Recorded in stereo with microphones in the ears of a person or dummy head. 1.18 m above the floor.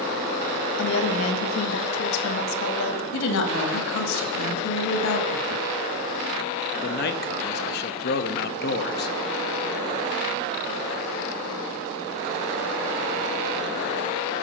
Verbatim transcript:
On the other hand, he came back to his friends hollow. You did not know what constant thinking you were about. When night comes, I shall throw them outdoors.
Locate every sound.
0.8 s a woman speaking: 75° left (ahead or behind), 0.9 m
3.1 s a woman speaking: 85° left, 1.6 m
6.8 s a man speaking: 50° left (ahead or behind), 0.6 m